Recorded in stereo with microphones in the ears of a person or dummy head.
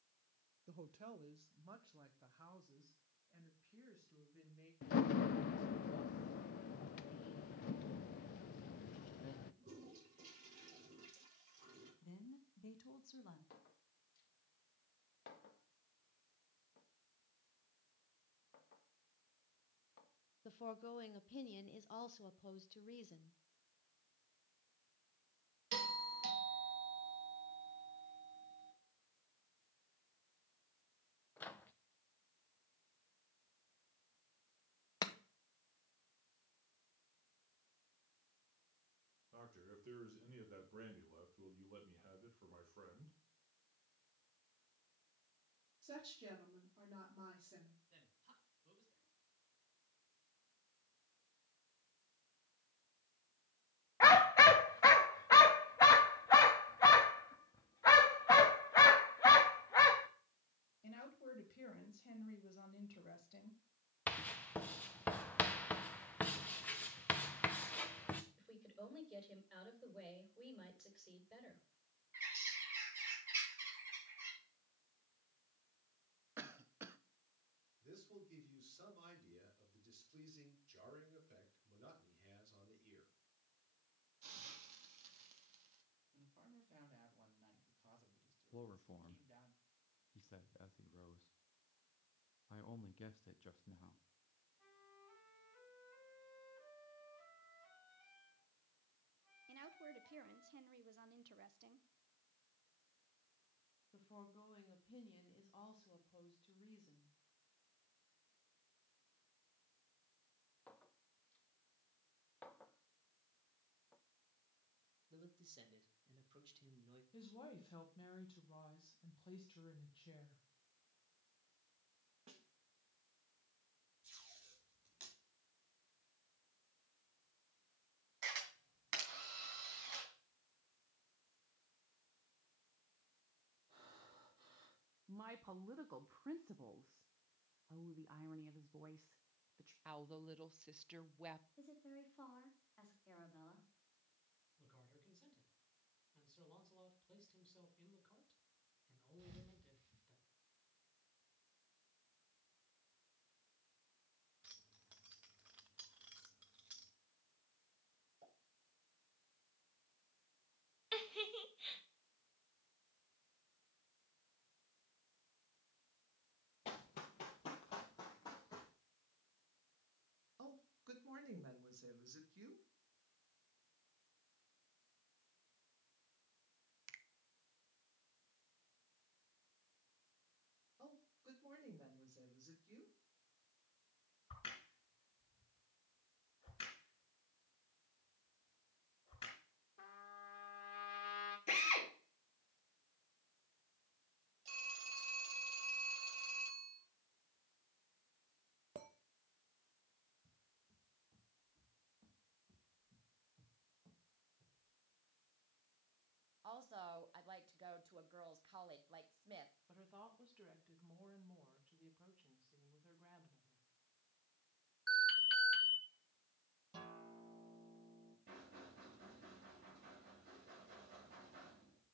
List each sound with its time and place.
0.7 s a woman speaking: 50° right (ahead or behind), 0.5 m; by 4.7 s 15° right (ahead or behind), 3 m
4.8 s a door slam: 50° left (ahead or behind), 0.5 m
9.6 s a toilet flushing: 50° right (ahead or behind), 6.5 m
12.0 s a woman speaking: 70° left (ahead or behind), 1.4 m
13.5 s a clink: 50° left (ahead or behind), 1.3 m
20.4 s a woman speaking: 40° left (ahead or behind), 0.8 m
25.7 s a doorbell: 70° right (ahead or behind), 2.5 m
31.4 s a microwave: 10° left (ahead or behind), 0.5 m
35.0 s chopping: 15° left (ahead or behind), 0.8 m
39.3 s a man speaking: 50° right (ahead or behind), 2 m
45.8 s a woman speaking: 35° right (ahead or behind), 4 m
47.9 s a man speaking: 50° right (ahead or behind), 7.5 m
54.0 s a dog barking: 15° left (ahead or behind), 1.0 m
60.8 s a woman speaking: 40° left (ahead or behind), 1.8 m
64.1 s writing: 10° left (ahead or behind), 0.8 m
68.4 s a woman speaking: 10° right (ahead or behind), 5 m
72.1 s a bird: 20° right (ahead or behind), 5 m
76.4 s a cough: 20° right (ahead or behind), 0.9 m
77.8 s a man speaking: 55° right (ahead or behind), 6 m
84.2 s a hiss: 50° right (ahead or behind), 1.7 m
86.1 s a man speaking: 50° right (ahead or behind), 3.5 m
88.5 s a man speaking: 30° left (ahead or behind), 0.6 m
94.6 s a flute: 10° right (ahead or behind), 5.5 m
99.5 s a woman speaking: 60° right (ahead or behind), 0.9 m
103.9 s a woman speaking: 30° left (ahead or behind), 2 m
110.7 s a clink: 5° left (ahead or behind), 0.8 m
115.1 s a man speaking: 35° right (ahead or behind), 2.5 m
117.1 s a woman speaking: 30° left (ahead or behind), 2 m
122.3 s a snare drum: 40° right (ahead or behind), 1.4 m
124.0 s tape being pulled: 15° right (ahead or behind), 5 m
128.2 s a camera shutter: 60° right (ahead or behind), 3 m
133.7 s breathing: 35° right (ahead or behind), 6 m
135.1 s a woman speaking: 15° right (ahead or behind), 0.5 m
139.8 s a woman speaking: 15° right (ahead or behind), 0.6 m
141.6 s a woman speaking: 10° left (ahead or behind), 3 m
144.6 s a man speaking: 5° right (ahead or behind), 5 m
149.2 s a thud: 40° right (ahead or behind), 1.6 m
154.4 s keys jangling: 15° right (ahead or behind), 0.9 m
158.2 s a pop: 55° right (ahead or behind), 6.5 m
160.9 s a giggle: 5° right (ahead or behind), 1.1 m
166.7 s running footsteps: 30° left (ahead or behind), 1.7 m; by 168.7 s 20° left (ahead or behind), 3 m
170.4 s a woman speaking: 75° right (ahead or behind), 2 m
176.9 s a finger snap: 60° right (ahead or behind), 0.6 m
180.8 s a woman speaking: 25° right (ahead or behind), 5.5 m
184.3 s a crack: 30° left (ahead or behind), 3.5 m
189.8 s a trumpet: 45° left (ahead or behind), 1.7 m
191.5 s a drill: 40° left (ahead or behind), 2.5 m
194.4 s a phone ringing: 45° right (ahead or behind), 5.5 m
198.8 s a clink: 30° right (ahead or behind), 0.8 m
200.2 s footsteps: 50° right (ahead or behind), 7.5 m; by 204.7 s 35° right (ahead or behind), 5.5 m
206.4 s a woman speaking: 30° right (ahead or behind), 1.0 m
209.7 s a woman speaking: 10° right (ahead or behind), 2.5 m
214.9 s an alarm: 5° right (ahead or behind), 6 m
216.7 s a guitar: 35° right (ahead or behind), 6.5 m
218.3 s knocking: 60° right (ahead or behind), 5 m